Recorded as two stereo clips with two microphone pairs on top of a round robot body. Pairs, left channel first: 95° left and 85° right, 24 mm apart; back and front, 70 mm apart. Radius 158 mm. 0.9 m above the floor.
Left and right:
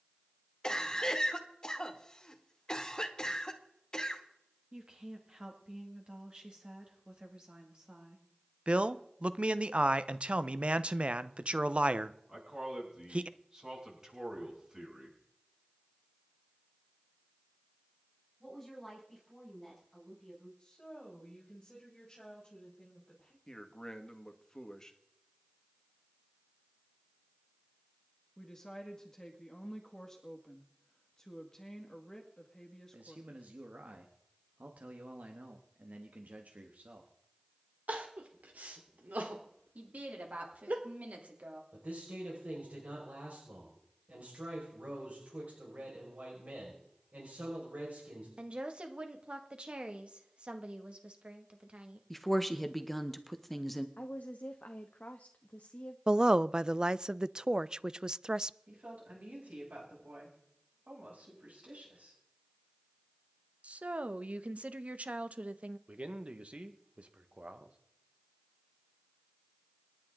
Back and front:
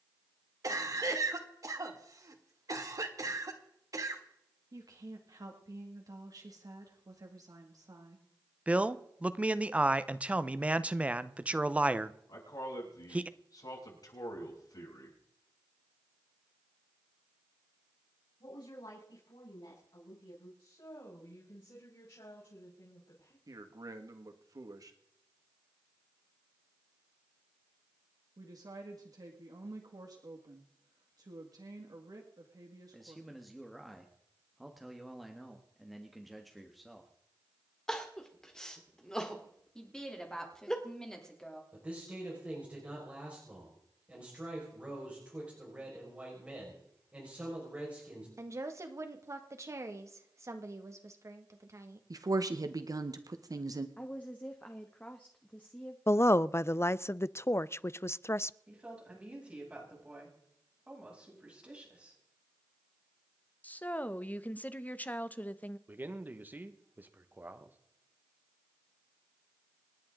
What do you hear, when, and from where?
0.6 s a cough: 35° left, 2 m
4.7 s a woman speaking: 30° right, 2 m
8.7 s a man speaking: 65° right, 1.0 m
12.3 s a man speaking: 155° right, 8.5 m
18.4 s a woman speaking: 175° left, 7 m
20.6 s a woman speaking: 155° left, 5.5 m
23.5 s a man speaking: 30° left, 1.9 m
28.4 s a woman speaking: 30° left, 2 m
32.9 s a man speaking: 90° right, 1.5 m
37.9 s crying: 95° right, 1.8 m
39.8 s a woman speaking: 100° right, 3 m
41.7 s a man speaking: 70° right, 5 m
48.4 s a woman speaking: 45° right, 2 m
52.1 s a woman speaking: 15° left, 1.1 m
54.0 s a woman speaking: 110° left, 1.2 m
56.1 s a woman speaking: 145° right, 0.6 m
58.7 s a woman speaking: 75° right, 7.5 m
63.6 s a woman speaking: 115° right, 1.0 m
65.9 s a man speaking: 60° right, 1.5 m